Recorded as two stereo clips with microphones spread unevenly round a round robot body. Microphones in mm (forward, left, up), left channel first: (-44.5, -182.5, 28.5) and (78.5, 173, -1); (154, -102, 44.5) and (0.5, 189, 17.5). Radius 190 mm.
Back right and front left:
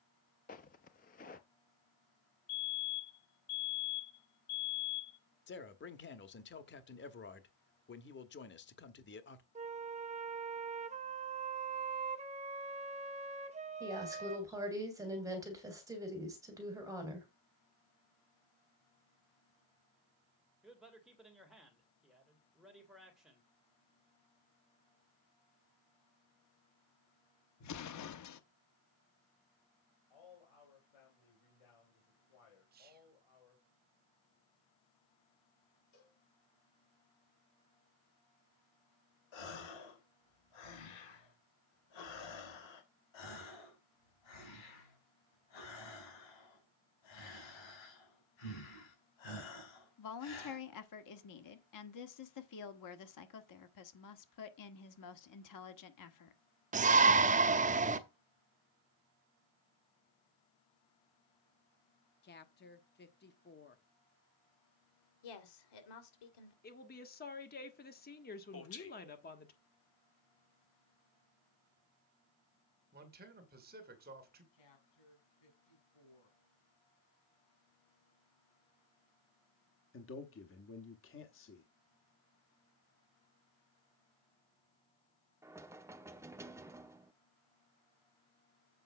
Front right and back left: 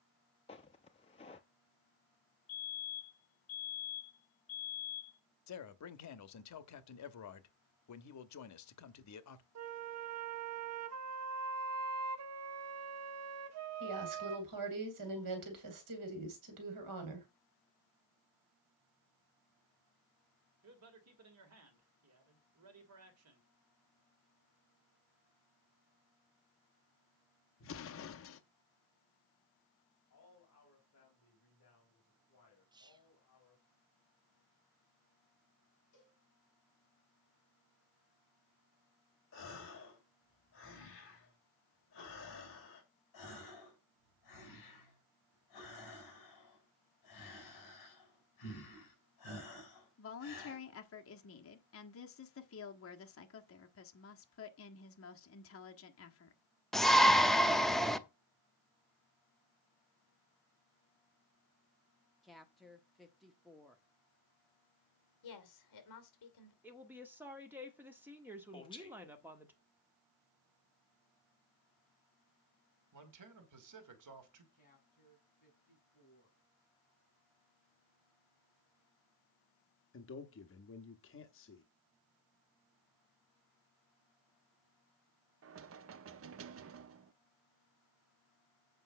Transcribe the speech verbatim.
Sarah, bring candles and tell Captain Everard when he will join us to come to the... He asked little parties and invented festivities to do her honor. You had better keep it in your hand, he added, ready for action. All our family renown is required. All our... Voluntary effort is needed, and this is the field where the psychotherapist must put in his most intelligent effort. Chapter fifty-four. Yes, it must be completed. It will be a sorry day for the seniors when we line up on the... Montana Pacific's off to... Chapter fifty-four. And don't give in when you can't see.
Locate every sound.
0.5 s footsteps: 100° right, 0.5 m
2.5 s a fire alarm: 135° right, 5.5 m
5.5 s a man speaking: 55° right, 1.1 m
9.6 s a flute: 135° left, 1.0 m
13.8 s a woman speaking: 150° left, 2.5 m
20.6 s a man speaking: 155° left, 2.5 m
27.6 s an explosion: 95° right, 0.8 m
30.1 s a man speaking: 115° right, 3.5 m
32.7 s whispering: 65° left, 0.7 m
35.9 s a cowbell: 110° right, 6.5 m
39.3 s a gasp: 120° right, 2.5 m
43.1 s a gasp: 100° right, 4.5 m
50.0 s a woman speaking: 100° right, 1.3 m
56.7 s a shout: 35° left, 0.9 m
62.2 s a woman speaking: 160° right, 1.0 m
65.2 s a woman speaking: 95° right, 2.5 m
66.6 s a woman speaking: 165° right, 1.3 m
68.5 s a man speaking: 135° right, 1.4 m
72.9 s a man speaking: 130° left, 2.5 m
74.5 s a woman speaking: 130° right, 4.5 m
79.9 s a man speaking: 75° right, 1.0 m
85.4 s knocking: 150° left, 0.5 m